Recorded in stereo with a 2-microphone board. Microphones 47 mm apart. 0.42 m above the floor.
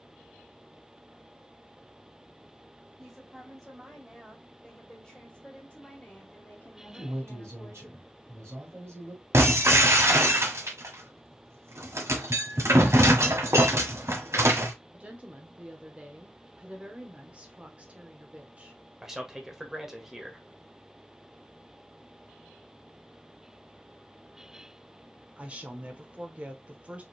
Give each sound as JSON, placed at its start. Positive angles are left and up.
{"t": 3.0, "sound": "a woman speaking", "side_deg": -10, "distance_m": 2.5}
{"t": 6.9, "sound": "a man speaking", "side_deg": -60, "distance_m": 2.5}
{"t": 9.3, "sound": "breaking glass", "side_deg": -75, "distance_m": 1.6}
{"t": 14.9, "sound": "a woman speaking", "side_deg": -25, "distance_m": 0.9}
{"t": 19.0, "sound": "a man speaking", "side_deg": -5, "distance_m": 1.3}
{"t": 25.4, "sound": "a woman speaking", "side_deg": -25, "distance_m": 1.1}